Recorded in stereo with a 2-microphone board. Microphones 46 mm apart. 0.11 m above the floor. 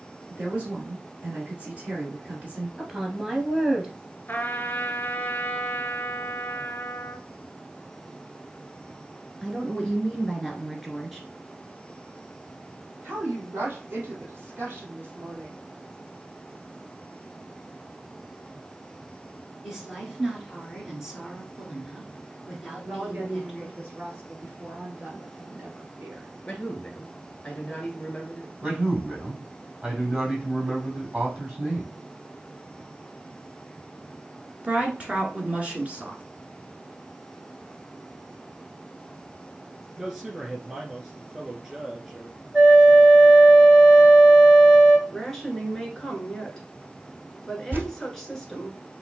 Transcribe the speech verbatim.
There was one, and I could see Terry with compass and... Upon my word. I don't know what you mean by that, Lord George. How you rushed into the discussion this morning. Is life not hard and sorrowful enough without well, being better? Well, I'll get into it with Roscoe before I'm done with him, never fear. But who, Bill? I do not even remember the... But who, Bill? I do not even remember the author's name. Fried trout with mushroom sauce. No sooner had Minos, the fellow judge, or... Rationing may come yet, but any such system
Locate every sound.
0.3 s a woman speaking: 25° right (ahead or behind), 1.8 m
2.8 s a woman speaking: 15° right (ahead or behind), 1.9 m
4.3 s a trumpet: 40° left (ahead or behind), 0.7 m
9.4 s a woman speaking: 5° right (ahead or behind), 1.9 m
13.0 s a woman speaking: 50° right (ahead or behind), 2.5 m
19.6 s a woman speaking: 5° right (ahead or behind), 1.6 m
22.8 s a woman speaking: 35° right (ahead or behind), 1.7 m
26.4 s a man speaking: 15° left (ahead or behind), 1.8 m
28.6 s a man speaking: 35° right (ahead or behind), 3.5 m
34.6 s a woman speaking: 25° right (ahead or behind), 1.4 m
40.0 s a man speaking: 15° right (ahead or behind), 2.5 m
42.5 s a flute: 15° right (ahead or behind), 1.1 m
45.1 s a woman speaking: 10° left (ahead or behind), 1.4 m
47.7 s tearing paper: 45° right (ahead or behind), 1.4 m